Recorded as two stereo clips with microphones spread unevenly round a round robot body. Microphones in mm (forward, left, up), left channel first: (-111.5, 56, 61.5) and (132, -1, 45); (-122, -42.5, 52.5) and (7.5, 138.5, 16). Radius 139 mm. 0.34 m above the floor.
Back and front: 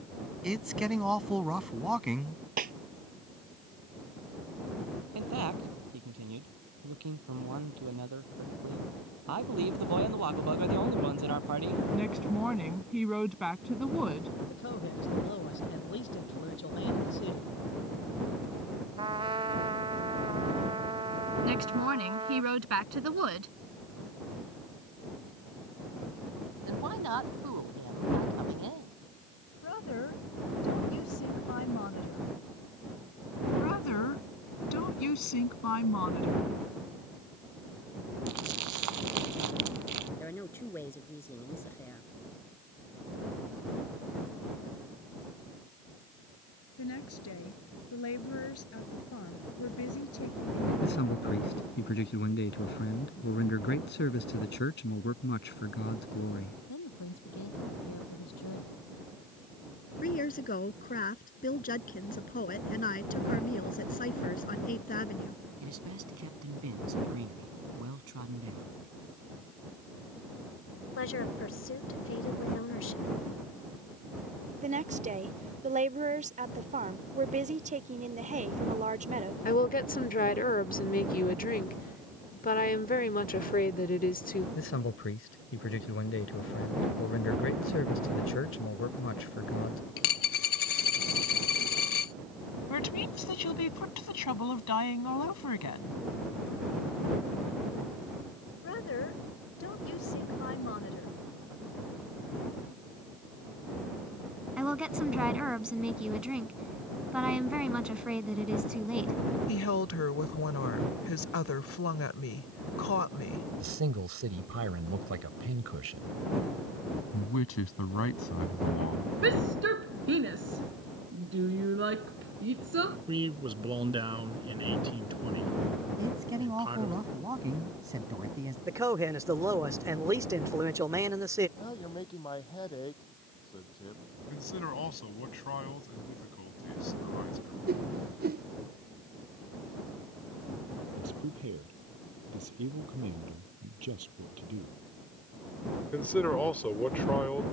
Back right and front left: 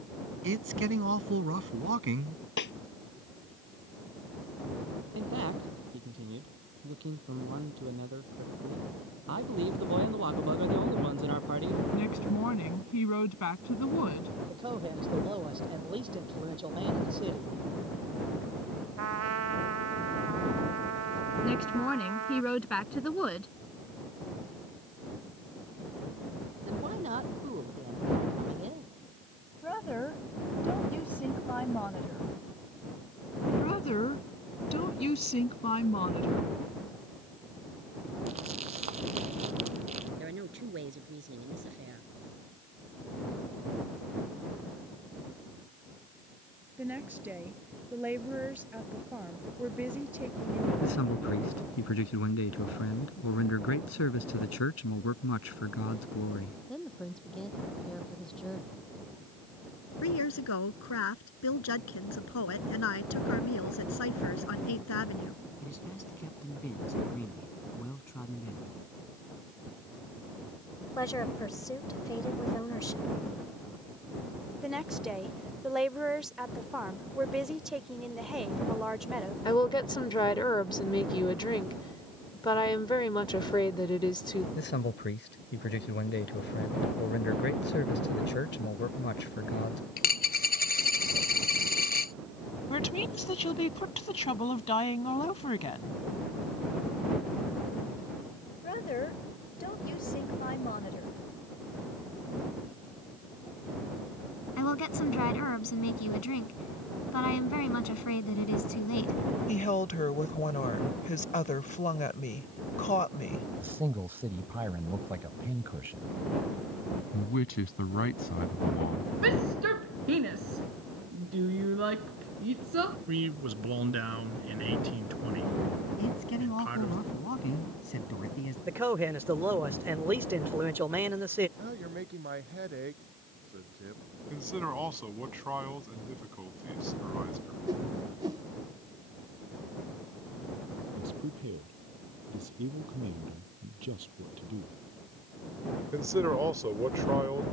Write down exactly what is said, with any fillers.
It's getting awful rough walking. In fact, he continued, looking from one to another thoughtfully, I believe the boy and the Wogglebug are the only ones in our party. Next morning, he rode back to the wood. The Kohen's the lowest and least influential man in the city. Next morning, he rode back to the wood. And why not fool him again? Brother, don't you sink my monitor. Brother, don't you sink my monitor. There are no two ways of reasoning in this affair. The next day, the laborers at the farm were busy taking in... This humble priest, he predicted one day to a friend, will render great service to the church and will work much for God's glory. Then the friends began to prepare for his journey. Three years ago, Kraft, Bill Judkins, a poet, and I took our meals at Cypher's on eighth avenue. It is best kept in bins of greenery, well-trodden down. The pleasure of pursuit faded with ownership. The next day, the laborers at the farm were busy taking in the hay from a large meadow. I will get some dried herbs and make you a drink, but I am very much afraid that it is too... This humble priest, he predicted one day to a friend, will render great service to the church and will work much for God's... Which means that you'll be put to the trouble of dying all over again. Brother, don't you sink my monitor. I will get some dried herbs and make you a drink, but I am very much afraid that it is too late. He held her with one arm, his other flung at me, caught me. A single city pyron looked like a pincushion. And which is the right side of the law? Mister Penis, do you like pizza? Cleve was blown down in eighteen twenty. It's getting awful rough walking, said Dorothy as... The Kohen is the lowest and least influential man in the city. Oh, you're making my head ache, said Chip. Consider also what trials and difficulties arise from it. It's prepared. This able commander just what to do. Consider also what trials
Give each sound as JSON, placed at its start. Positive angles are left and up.
{"t": 0.4, "sound": "a man speaking", "azimuth_deg": 75}
{"t": 2.6, "sound": "a snare drum", "azimuth_deg": -75}
{"t": 5.2, "sound": "a man speaking", "azimuth_deg": 5}
{"t": 11.9, "sound": "a woman speaking", "azimuth_deg": -100}
{"t": 14.5, "sound": "a man speaking", "azimuth_deg": 120}
{"t": 19.0, "sound": "a trumpet", "azimuth_deg": 60}
{"t": 21.4, "sound": "a woman speaking", "azimuth_deg": -40}
{"t": 26.6, "sound": "a woman speaking", "azimuth_deg": -10}
{"t": 29.6, "sound": "a woman speaking", "azimuth_deg": 150}
{"t": 33.6, "sound": "a woman speaking", "azimuth_deg": 170}
{"t": 38.3, "sound": "crumpling", "azimuth_deg": -10}
{"t": 40.2, "sound": "a woman speaking", "azimuth_deg": 85}
{"t": 46.8, "sound": "a woman speaking", "azimuth_deg": 135}
{"t": 50.8, "sound": "a man speaking", "azimuth_deg": -140}
{"t": 56.7, "sound": "a woman speaking", "azimuth_deg": 150}
{"t": 60.0, "sound": "a woman speaking", "azimuth_deg": -135}
{"t": 65.6, "sound": "a man speaking", "azimuth_deg": -40}
{"t": 70.8, "sound": "a woman speaking", "azimuth_deg": 155}
{"t": 74.6, "sound": "a woman speaking", "azimuth_deg": -15}
{"t": 79.5, "sound": "a woman speaking", "azimuth_deg": 165}
{"t": 84.5, "sound": "a man speaking", "azimuth_deg": -165}
{"t": 90.0, "sound": "a dropped coin", "azimuth_deg": 180}
{"t": 92.7, "sound": "a woman speaking", "azimuth_deg": 170}
{"t": 98.6, "sound": "a woman speaking", "azimuth_deg": -175}
{"t": 104.6, "sound": "a woman speaking", "azimuth_deg": -100}
{"t": 109.5, "sound": "a woman speaking", "azimuth_deg": 175}
{"t": 113.6, "sound": "a man speaking", "azimuth_deg": -20}
{"t": 117.1, "sound": "a man speaking", "azimuth_deg": -160}
{"t": 119.2, "sound": "a shout", "azimuth_deg": 30}
{"t": 123.1, "sound": "a man speaking", "azimuth_deg": 60}
{"t": 126.0, "sound": "a man speaking", "azimuth_deg": -90}
{"t": 128.7, "sound": "a man speaking", "azimuth_deg": 30}
{"t": 131.6, "sound": "a man speaking", "azimuth_deg": 95}
{"t": 134.3, "sound": "a man speaking", "azimuth_deg": 135}
{"t": 137.7, "sound": "a whoosh", "azimuth_deg": 0}
{"t": 141.0, "sound": "a man speaking", "azimuth_deg": 15}
{"t": 145.9, "sound": "a man speaking", "azimuth_deg": 80}